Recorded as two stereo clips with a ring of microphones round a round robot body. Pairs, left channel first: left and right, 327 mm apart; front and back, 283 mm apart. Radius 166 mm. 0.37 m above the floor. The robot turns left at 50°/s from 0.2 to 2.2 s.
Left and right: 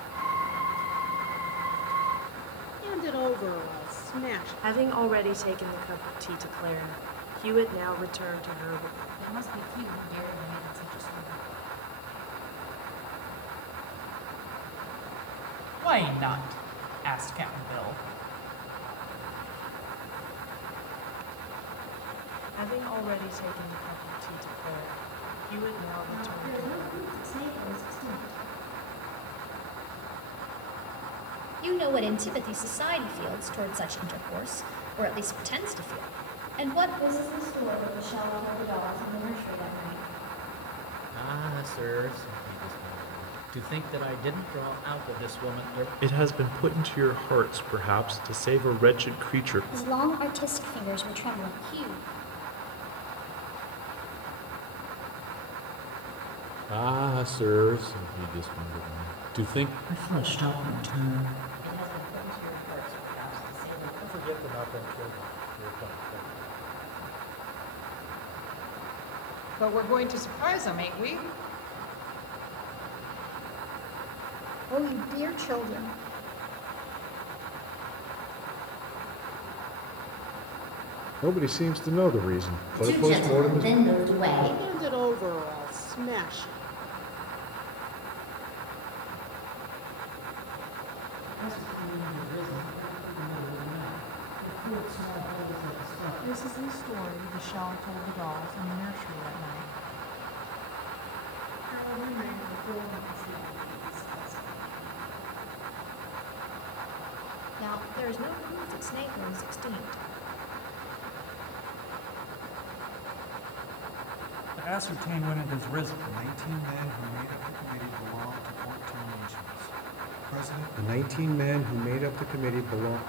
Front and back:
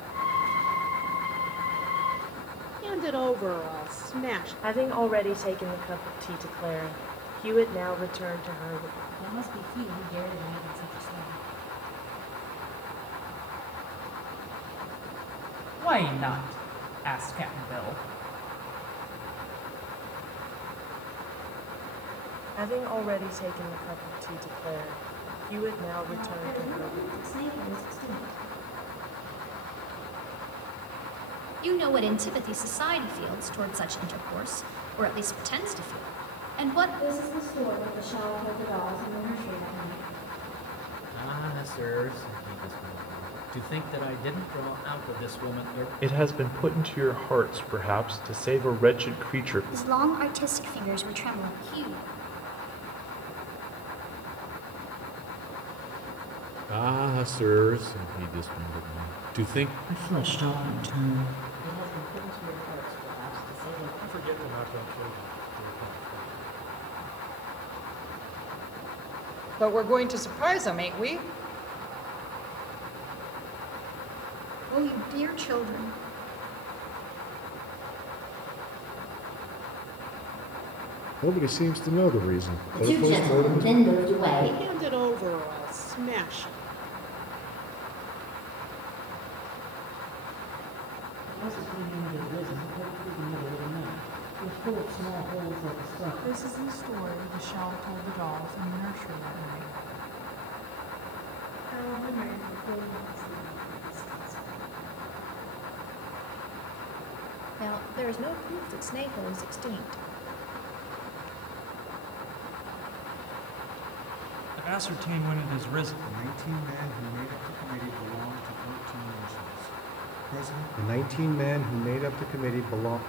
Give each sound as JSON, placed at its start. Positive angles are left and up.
{"t": 2.8, "sound": "a woman speaking", "azimuth_deg": 95, "distance_m": 0.8}
{"t": 4.6, "sound": "a woman speaking", "azimuth_deg": -85, "distance_m": 1.0}
{"t": 9.1, "sound": "a woman speaking", "azimuth_deg": -105, "distance_m": 3.5}
{"t": 15.8, "sound": "a woman speaking", "azimuth_deg": -85, "distance_m": 2.5}
{"t": 22.6, "sound": "a woman speaking", "azimuth_deg": 100, "distance_m": 1.6}
{"t": 26.1, "sound": "a woman speaking", "azimuth_deg": -40, "distance_m": 5.5}
{"t": 31.6, "sound": "a woman speaking", "azimuth_deg": -155, "distance_m": 2.0}
{"t": 37.0, "sound": "a woman speaking", "azimuth_deg": -60, "distance_m": 10.0}
{"t": 41.1, "sound": "a man speaking", "azimuth_deg": -45, "distance_m": 1.3}
{"t": 46.0, "sound": "a man speaking", "azimuth_deg": -95, "distance_m": 0.9}
{"t": 49.7, "sound": "a woman speaking", "azimuth_deg": 165, "distance_m": 2.5}
{"t": 51.6, "sound": "a woman speaking", "azimuth_deg": -20, "distance_m": 1.8}
{"t": 56.7, "sound": "a man speaking", "azimuth_deg": -150, "distance_m": 1.0}
{"t": 59.9, "sound": "a woman speaking", "azimuth_deg": -135, "distance_m": 5.0}
{"t": 61.6, "sound": "a man speaking", "azimuth_deg": -105, "distance_m": 7.0}
{"t": 64.0, "sound": "a man speaking", "azimuth_deg": -160, "distance_m": 2.0}
{"t": 69.6, "sound": "a woman speaking", "azimuth_deg": 90, "distance_m": 1.9}
{"t": 74.7, "sound": "a woman speaking", "azimuth_deg": -170, "distance_m": 1.9}
{"t": 81.2, "sound": "a man speaking", "azimuth_deg": -5, "distance_m": 0.9}
{"t": 82.7, "sound": "a woman speaking", "azimuth_deg": -80, "distance_m": 8.0}
{"t": 84.6, "sound": "a woman speaking", "azimuth_deg": -150, "distance_m": 1.2}
{"t": 91.3, "sound": "a man speaking", "azimuth_deg": -105, "distance_m": 5.0}
{"t": 96.2, "sound": "a woman speaking", "azimuth_deg": 180, "distance_m": 3.0}
{"t": 101.7, "sound": "a woman speaking", "azimuth_deg": -30, "distance_m": 6.5}
{"t": 107.6, "sound": "a woman speaking", "azimuth_deg": 55, "distance_m": 2.0}
{"t": 114.6, "sound": "a man speaking", "azimuth_deg": 175, "distance_m": 2.5}
{"t": 116.0, "sound": "a man speaking", "azimuth_deg": -125, "distance_m": 2.5}
{"t": 120.8, "sound": "a man speaking", "azimuth_deg": -80, "distance_m": 1.1}